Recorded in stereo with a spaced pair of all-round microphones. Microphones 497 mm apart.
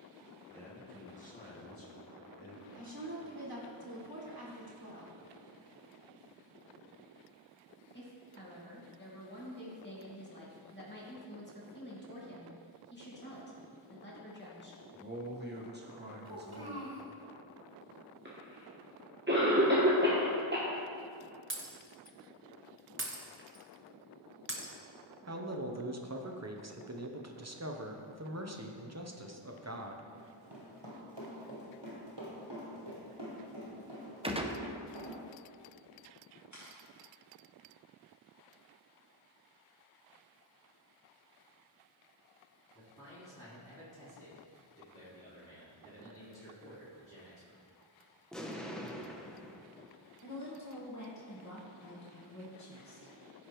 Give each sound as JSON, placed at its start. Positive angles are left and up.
{"t": 0.5, "sound": "a man speaking", "side_deg": 5, "distance_m": 2.0}
{"t": 2.8, "sound": "a woman speaking", "side_deg": -50, "distance_m": 1.2}
{"t": 7.9, "sound": "a woman speaking", "side_deg": 20, "distance_m": 2.5}
{"t": 14.9, "sound": "a man speaking", "side_deg": -20, "distance_m": 1.4}
{"t": 16.2, "sound": "a child speaking", "side_deg": -75, "distance_m": 3.0}
{"t": 18.2, "sound": "a cough", "side_deg": -20, "distance_m": 1.0}
{"t": 21.5, "sound": "breaking glass", "side_deg": -25, "distance_m": 0.8}
{"t": 25.3, "sound": "a man speaking", "side_deg": -30, "distance_m": 0.8}
{"t": 30.1, "sound": "running footsteps", "side_deg": -55, "distance_m": 2.5}
{"t": 34.2, "sound": "a gunshot", "side_deg": -10, "distance_m": 0.6}
{"t": 36.5, "sound": "a camera shutter", "side_deg": 35, "distance_m": 1.8}
{"t": 42.7, "sound": "a man speaking", "side_deg": 10, "distance_m": 3.0}
{"t": 48.3, "sound": "an explosion", "side_deg": 0, "distance_m": 0.7}
{"t": 50.2, "sound": "a woman speaking", "side_deg": 35, "distance_m": 1.2}